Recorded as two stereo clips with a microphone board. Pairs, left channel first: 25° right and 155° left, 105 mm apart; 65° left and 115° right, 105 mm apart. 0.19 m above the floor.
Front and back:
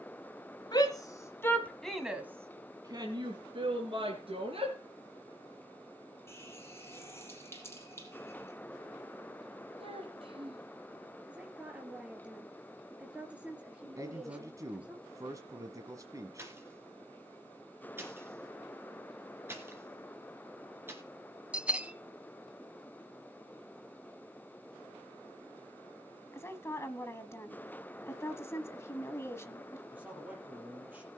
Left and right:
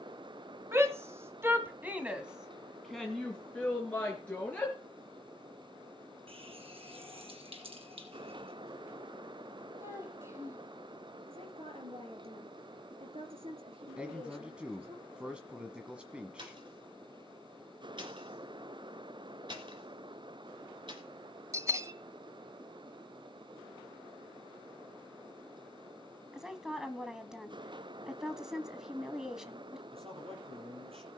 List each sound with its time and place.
0.7 s a shout: 55° right, 2.5 m; by 4.7 s 145° left, 4.5 m
6.3 s a running tap: 85° right, 4 m
9.8 s a child speaking: 175° right, 4 m
11.3 s a woman speaking: 125° right, 3 m
14.0 s a man speaking: 175° left, 1.3 m
16.4 s a pop: 140° right, 2.5 m
21.5 s a bell: 135° right, 0.6 m
26.3 s a woman speaking: 35° right, 1.3 m
29.9 s a man speaking: 130° right, 6 m